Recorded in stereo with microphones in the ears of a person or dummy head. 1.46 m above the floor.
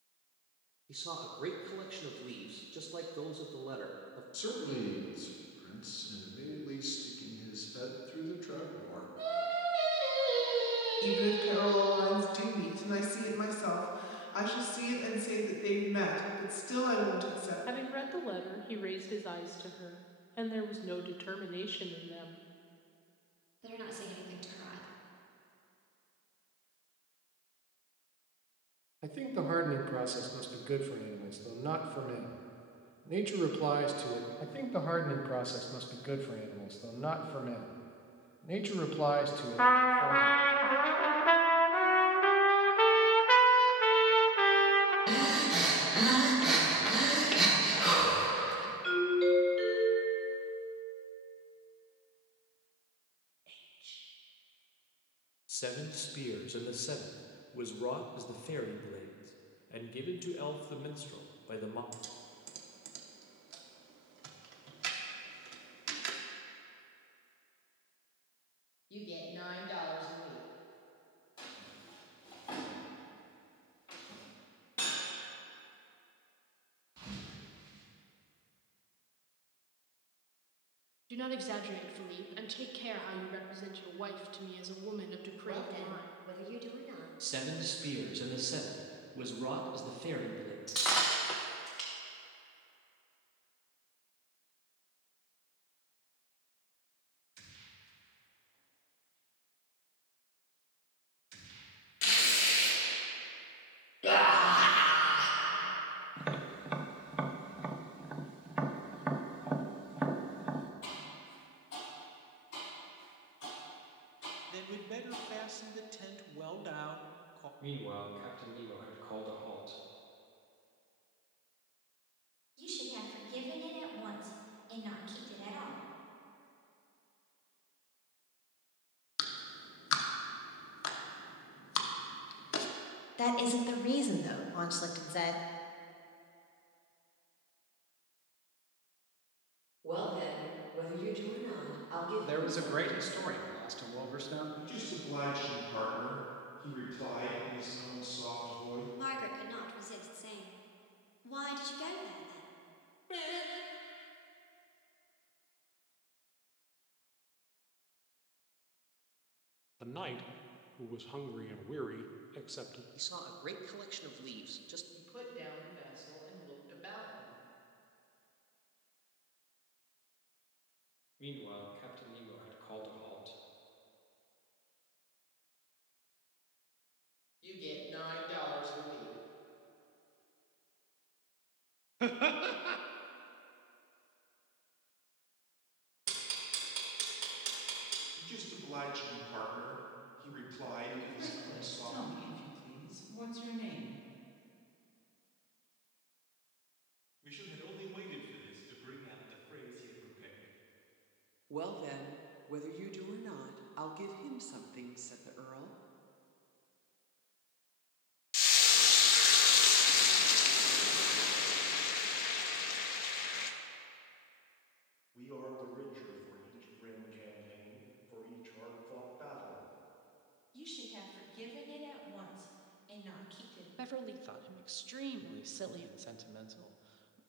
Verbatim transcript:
He saw a great collection of leaves, just like those of the letter. Of Certainly, answered the prince, and immediately sticking his head through the trapdoor. Even if parallel lines do meet, and I see it myself, I shall see it and say that they've met, but still I won't accept. Having read the letter, he raised his eyes to her, and there was no determination in them. Better not say anything to her either. I think the hardening process must be good for animals, though not for men. Nature replies to it, I think the hardening process must be good for animals, though not for men. Nature replies to it, Seven spears, and the seventh was wrought as the fairy blades, and given to Elf the minstrel by the monk. You get nine dollars a week. Do not exaggerate, Philippe, and take care how you represent your wife to me as a woman of depraved well, mind. Whether you do or not. Seven spears, and the seventh was wrought as the fairy blades. The tent well down. Meanwhile, Captain Nemo had called a halt. You should have forgiven it at once and not kicked it at all. That isn't the reason, though, von Schlichten said. Well then, whether you do or not, I'll give There was a great historian lost in Wolverstone. Just obliging, partner, he replied in his own soft voice. Margaret could not resist saying, Why did you go there then? The knight, who was hungry and weary, accepted. He saw a great collection of leaves. Just he put down the vessel and looked about him. Meanwhile, Captain Nemo had called a halt. You get nine dollars a week. Just oblige me, partner, he replied in his own soft voice. Tell me, if you please, what's your name? We should have only waited for this to bring out the phrase he had prepared. Well then, whether you do or not, I'll give him something, said the Earl. We are the richer for each grim campaign, for each hard-fought battle. You should have forgiven it at once, and not kicked it. Beverly thought him extremely silly and sentimental,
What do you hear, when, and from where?
0.9 s a man speaking: 40° right (ahead or behind), 0.7 m
4.3 s a man speaking: 85° left, 2 m
9.2 s singing: 30° right (ahead or behind), 1.6 m
11.0 s a woman speaking: 65° left (ahead or behind), 1.0 m
17.7 s a woman speaking: 10° left (ahead or behind), 0.5 m
23.6 s a woman speaking: 55° right (ahead or behind), 2 m
29.0 s a man speaking: 35° right (ahead or behind), 0.7 m
34.4 s a man speaking: 5° left (ahead or behind), 0.6 m
39.6 s a trumpet: 5° left (ahead or behind), 0.5 m
45.1 s breathing: 5° right (ahead or behind), 1.5 m
48.8 s a doorbell: centre (ahead or behind), 3 m
53.5 s whispering: 50° right (ahead or behind), 1.2 m
55.5 s a man speaking: 50° left (ahead or behind), 0.6 m
61.9 s typing on a keyboard: 60° right (ahead or behind), 0.8 m
68.9 s a woman speaking: 55° left (ahead or behind), 0.9 m
71.4 s a drawer: 25° left (ahead or behind), 1.5 m
74.8 s cutlery clinking: 15° left (ahead or behind), 2 m
77.0 s a thud: 25° right (ahead or behind), 1.2 m
81.1 s a woman speaking: 60° right (ahead or behind), 0.9 m
85.4 s a woman speaking: 55° right (ahead or behind), 0.9 m
87.2 s a man speaking: 50° right (ahead or behind), 1.0 m
90.7 s breaking glass: centre (ahead or behind), 0.7 m
97.4 s a gunshot: 50° right (ahead or behind), 2.5 m
102.0 s tearing paper: 45° left (ahead or behind), 0.9 m
104.0 s a scream: 35° left (ahead or behind), 1.9 m
106.2 s tapping: 10° right (ahead or behind), 0.6 m
110.8 s footsteps: 50° left (ahead or behind), 2.5 m; by 115.2 s 70° left (ahead or behind), 8.5 m
114.5 s a man speaking: 60° right (ahead or behind), 0.6 m
117.6 s a man speaking: 85° right, 1.0 m
122.6 s a woman speaking: 80° right, 2.5 m
129.2 s a clap: 70° left (ahead or behind), 0.8 m
133.2 s a woman speaking: 45° left (ahead or behind), 0.7 m
139.8 s a woman speaking: 55° right (ahead or behind), 2.5 m
142.2 s a man speaking: 70° right (ahead or behind), 1.3 m
144.6 s a man speaking: 50° left (ahead or behind), 2 m
149.0 s a woman speaking: 60° left (ahead or behind), 1.2 m
153.1 s singing: 35° left (ahead or behind), 0.5 m
159.8 s a man speaking: centre (ahead or behind), 0.5 m
162.9 s a man speaking: 65° right (ahead or behind), 0.8 m
164.9 s a woman speaking: 10° right (ahead or behind), 2.5 m
171.2 s a man speaking: 35° left (ahead or behind), 1.4 m
177.4 s a woman speaking: 60° left (ahead or behind), 2.5 m
182.0 s laughter: 50° right (ahead or behind), 0.5 m
186.1 s ticking: 65° right (ahead or behind), 1.9 m
188.2 s a man speaking: 50° right (ahead or behind), 2.5 m
190.9 s a woman speaking: 55° left (ahead or behind), 2 m
197.2 s a man speaking: 15° right (ahead or behind), 2.5 m
201.5 s a woman speaking: 55° right (ahead or behind), 0.6 m
208.3 s frying: 45° left (ahead or behind), 0.6 m
215.1 s a man speaking: 5° left (ahead or behind), 3 m
220.5 s a woman speaking: centre (ahead or behind), 2 m
223.8 s a woman speaking: 65° right (ahead or behind), 0.6 m